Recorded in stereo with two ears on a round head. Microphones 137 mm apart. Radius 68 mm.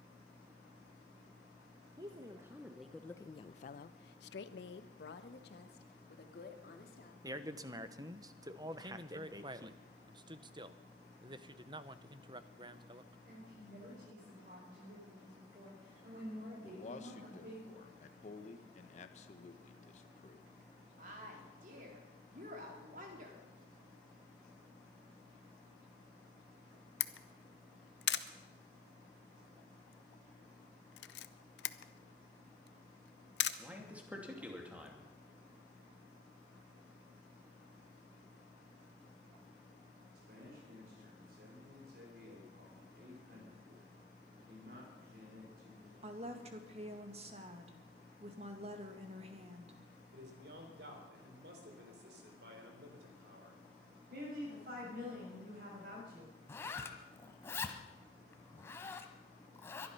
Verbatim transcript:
He's an uncommonly good-looking young fellow, straight-made, broad in the chest, with a good, honest eye. They are good Samaritans to all the half-dead very quietly, and stood still, as if she did not want to interrupt Graham's development. The lawsuit, therefore, I wholly and absolutely disapprove. My dear, you're a wonder. Why at this particular time? Spanish minister in seventeen seventy-eight on eight hundred did not begin to... I left her pale and sad, with my letter in her hand. It is beyond doubt that you must have been assisted by an omnipotent power. Merely the five million you have about you.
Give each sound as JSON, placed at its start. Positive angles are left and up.
{"t": 2.0, "sound": "a woman speaking", "side_deg": -25, "distance_m": 1.2}
{"t": 7.2, "sound": "a man speaking", "side_deg": -25, "distance_m": 0.8}
{"t": 8.7, "sound": "a man speaking", "side_deg": -30, "distance_m": 0.8}
{"t": 13.3, "sound": "a woman speaking", "side_deg": -55, "distance_m": 5.5}
{"t": 16.6, "sound": "a man speaking", "side_deg": 50, "distance_m": 1.3}
{"t": 21.0, "sound": "a woman speaking", "side_deg": -55, "distance_m": 3.5}
{"t": 27.0, "sound": "a camera shutter", "side_deg": 80, "distance_m": 0.7}
{"t": 33.6, "sound": "a man speaking", "side_deg": -10, "distance_m": 2.5}
{"t": 40.1, "sound": "a man speaking", "side_deg": -65, "distance_m": 4.5}
{"t": 46.0, "sound": "a woman speaking", "side_deg": -40, "distance_m": 1.9}
{"t": 50.1, "sound": "a man speaking", "side_deg": -75, "distance_m": 4.0}
{"t": 54.1, "sound": "a woman speaking", "side_deg": -65, "distance_m": 7.0}
{"t": 56.5, "sound": "a zipper", "side_deg": 15, "distance_m": 1.3}